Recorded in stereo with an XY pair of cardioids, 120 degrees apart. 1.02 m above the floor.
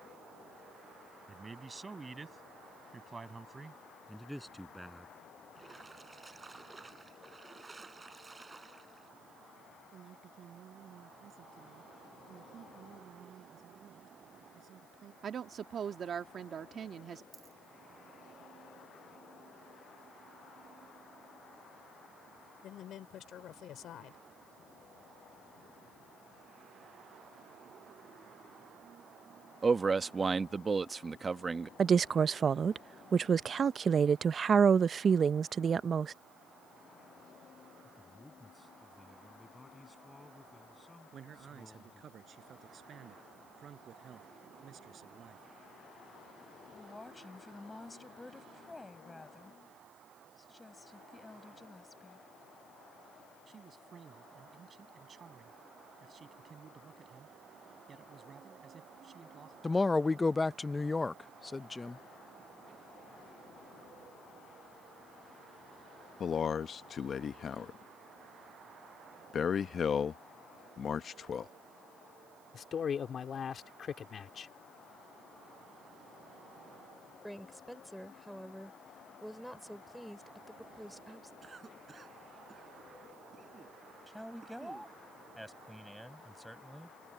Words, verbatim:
It may be so, Edith, replied Humphrey, and it is too bad. The night became more and more oppressive to me, and the heat hung over me as a weight, a sort of tight... I don't suppose that our friend D'Artagnan has... Then the men pushed her roughly aside. Over us whined the bullets from the covering. A discourse followed, which was calculated to harrow the feelings to the utmost. When her eyes had recovered, she felt expanded, drunk with health, mistress of life. Watching for the monster bird of prey, rather, suggested the elder Gillespie. She was frail and ancient and charming, as she continued to look at him. Yet it was rather as if she had lost... Tomorrow we go back to New York, said Jim. Villars to Lady Howard. Berry Hill, March twelfth. The story of my last cricket match. Frank Spencer, however, was not so pleased at the proposed absence. Shall we go? Asked Queen Anne, uncertainly.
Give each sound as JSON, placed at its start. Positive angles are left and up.
{"t": 1.3, "sound": "a man speaking", "azimuth_deg": -20}
{"t": 4.1, "sound": "a man speaking", "azimuth_deg": 0}
{"t": 5.5, "sound": "a splash", "azimuth_deg": -15}
{"t": 9.9, "sound": "a woman speaking", "azimuth_deg": -50}
{"t": 15.2, "sound": "a woman speaking", "azimuth_deg": -45}
{"t": 17.3, "sound": "a dropped coin", "azimuth_deg": -40}
{"t": 22.6, "sound": "a woman speaking", "azimuth_deg": 60}
{"t": 29.6, "sound": "a man speaking", "azimuth_deg": -25}
{"t": 31.8, "sound": "a woman speaking", "azimuth_deg": -35}
{"t": 37.8, "sound": "a man speaking", "azimuth_deg": 10}
{"t": 41.1, "sound": "a man speaking", "azimuth_deg": -45}
{"t": 46.7, "sound": "a woman speaking", "azimuth_deg": 15}
{"t": 53.5, "sound": "a man speaking", "azimuth_deg": -35}
{"t": 59.6, "sound": "a woman speaking", "azimuth_deg": 15}
{"t": 66.2, "sound": "a man speaking", "azimuth_deg": 40}
{"t": 72.5, "sound": "a man speaking", "azimuth_deg": 40}
{"t": 77.2, "sound": "a woman speaking", "azimuth_deg": 0}
{"t": 81.4, "sound": "a cough", "azimuth_deg": -30}
{"t": 84.1, "sound": "a man speaking", "azimuth_deg": 0}